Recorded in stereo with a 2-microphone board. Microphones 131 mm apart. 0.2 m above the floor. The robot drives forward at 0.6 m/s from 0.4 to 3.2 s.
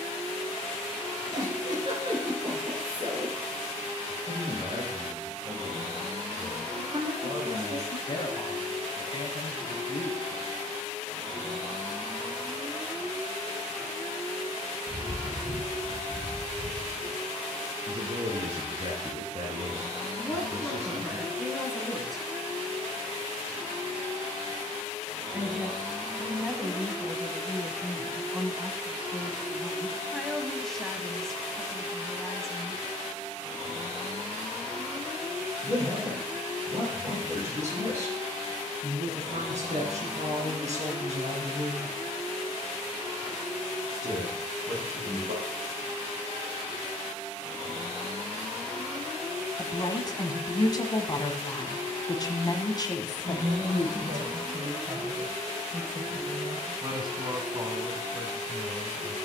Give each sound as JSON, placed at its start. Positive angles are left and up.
{"t": 1.3, "sound": "a giggle", "side_deg": -30, "distance_m": 3.5}
{"t": 4.1, "sound": "a man speaking", "side_deg": -35, "distance_m": 6.0}
{"t": 6.8, "sound": "a woman speaking", "side_deg": -50, "distance_m": 4.5}
{"t": 8.1, "sound": "a man speaking", "side_deg": 40, "distance_m": 1.5}
{"t": 14.9, "sound": "a bird", "side_deg": -50, "distance_m": 0.8}
{"t": 17.9, "sound": "a man speaking", "side_deg": -50, "distance_m": 1.9}
{"t": 20.2, "sound": "a woman speaking", "side_deg": 0, "distance_m": 2.0}
{"t": 25.3, "sound": "a woman speaking", "side_deg": -10, "distance_m": 1.5}
{"t": 30.1, "sound": "a woman speaking", "side_deg": 0, "distance_m": 1.1}
{"t": 35.6, "sound": "a man speaking", "side_deg": -25, "distance_m": 4.5}
{"t": 38.8, "sound": "a woman speaking", "side_deg": -60, "distance_m": 3.0}
{"t": 43.9, "sound": "a man speaking", "side_deg": -5, "distance_m": 7.0}
{"t": 45.3, "sound": "tapping", "side_deg": -60, "distance_m": 3.0}
{"t": 49.6, "sound": "a woman speaking", "side_deg": 30, "distance_m": 1.2}
{"t": 53.2, "sound": "a woman speaking", "side_deg": -65, "distance_m": 4.5}
{"t": 56.8, "sound": "a man speaking", "side_deg": -35, "distance_m": 1.6}